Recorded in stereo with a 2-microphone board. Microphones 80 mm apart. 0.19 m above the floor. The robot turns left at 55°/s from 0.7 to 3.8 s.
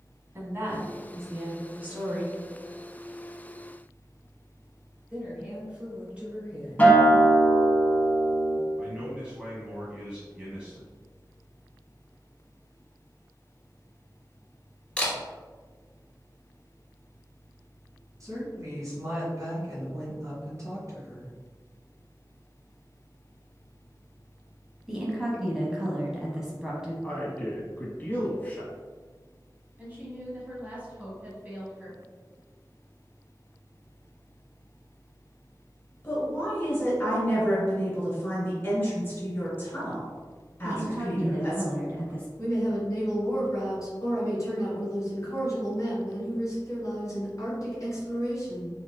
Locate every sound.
0.3 s a woman speaking: 80° right, 1.2 m; by 2.4 s 170° right, 1.2 m
5.1 s a woman speaking: 15° right (ahead or behind), 1.4 m
6.8 s a guitar: 20° left (ahead or behind), 0.8 m
8.8 s a man speaking: 10° right (ahead or behind), 1.0 m
15.0 s a camera shutter: 15° left (ahead or behind), 1.2 m
18.2 s a woman speaking: 45° right (ahead or behind), 1.8 m
24.9 s a woman speaking: 5° right (ahead or behind), 1.0 m
27.0 s a man speaking: 20° left (ahead or behind), 1.3 m
29.8 s a woman speaking: 20° right (ahead or behind), 1.3 m
36.0 s a woman speaking: 20° left (ahead or behind), 1.9 m
40.6 s a woman speaking: 30° right (ahead or behind), 1.9 m
42.4 s a woman speaking: 45° left (ahead or behind), 1.9 m